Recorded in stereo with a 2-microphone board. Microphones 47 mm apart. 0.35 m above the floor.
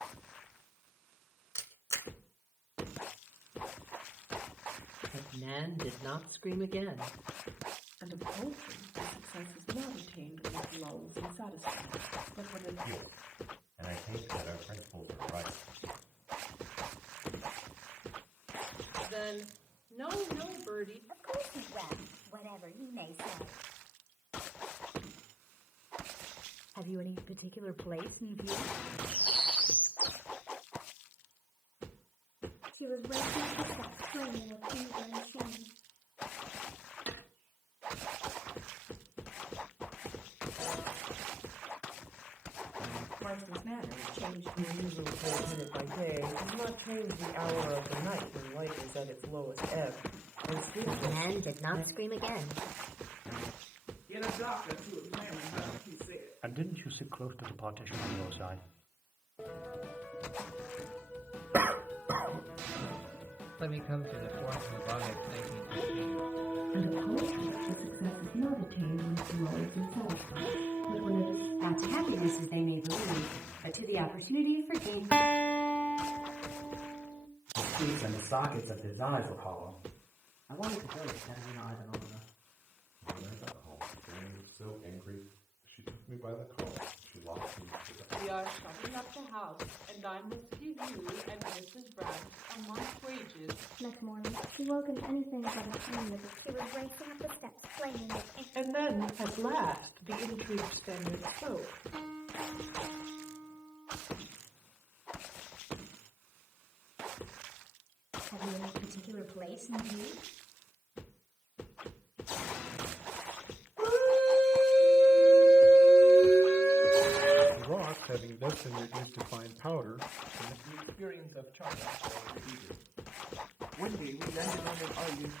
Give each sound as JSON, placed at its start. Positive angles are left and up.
{"t": 1.6, "sound": "a camera shutter", "side_deg": 75, "distance_m": 1.2}
{"t": 5.1, "sound": "a woman speaking", "side_deg": -20, "distance_m": 1.2}
{"t": 8.0, "sound": "a woman speaking", "side_deg": 40, "distance_m": 4.0}
{"t": 12.8, "sound": "a man speaking", "side_deg": -50, "distance_m": 3.0}
{"t": 19.1, "sound": "a woman speaking", "side_deg": -10, "distance_m": 1.8}
{"t": 21.1, "sound": "a woman speaking", "side_deg": -50, "distance_m": 1.3}
{"t": 26.8, "sound": "a woman speaking", "side_deg": 35, "distance_m": 1.0}
{"t": 29.1, "sound": "a bird", "side_deg": 25, "distance_m": 1.6}
{"t": 32.7, "sound": "a woman speaking", "side_deg": 60, "distance_m": 3.5}
{"t": 37.1, "sound": "a snare drum", "side_deg": 35, "distance_m": 4.0}
{"t": 43.2, "sound": "a woman speaking", "side_deg": 50, "distance_m": 6.0}
{"t": 44.6, "sound": "a woman speaking", "side_deg": -55, "distance_m": 1.7}
{"t": 50.9, "sound": "a woman speaking", "side_deg": 30, "distance_m": 1.1}
{"t": 54.1, "sound": "a woman speaking", "side_deg": 40, "distance_m": 8.5}
{"t": 56.4, "sound": "a man speaking", "side_deg": -30, "distance_m": 1.3}
{"t": 61.5, "sound": "a cough", "side_deg": -40, "distance_m": 1.3}
{"t": 63.6, "sound": "a man speaking", "side_deg": 25, "distance_m": 1.2}
{"t": 66.7, "sound": "a woman speaking", "side_deg": 30, "distance_m": 7.5}
{"t": 71.6, "sound": "a woman speaking", "side_deg": 70, "distance_m": 4.0}
{"t": 75.1, "sound": "a guitar", "side_deg": 25, "distance_m": 1.2}
{"t": 77.6, "sound": "a man speaking", "side_deg": 55, "distance_m": 7.0}
{"t": 80.5, "sound": "a man speaking", "side_deg": 70, "distance_m": 2.5}
{"t": 83.0, "sound": "a man speaking", "side_deg": 30, "distance_m": 7.5}
{"t": 88.1, "sound": "a woman speaking", "side_deg": -15, "distance_m": 1.7}
{"t": 93.8, "sound": "a woman speaking", "side_deg": 60, "distance_m": 2.5}
{"t": 96.4, "sound": "a woman speaking", "side_deg": -35, "distance_m": 1.1}
{"t": 98.5, "sound": "a woman speaking", "side_deg": -30, "distance_m": 1.5}
{"t": 101.9, "sound": "a piano", "side_deg": -15, "distance_m": 4.5}
{"t": 108.3, "sound": "a woman speaking", "side_deg": 15, "distance_m": 6.0}
{"t": 113.8, "sound": "a scream", "side_deg": 65, "distance_m": 7.0}
{"t": 117.5, "sound": "a man speaking", "side_deg": -35, "distance_m": 1.1}
{"t": 120.6, "sound": "a man speaking", "side_deg": -30, "distance_m": 2.5}
{"t": 123.8, "sound": "a woman speaking", "side_deg": 65, "distance_m": 2.0}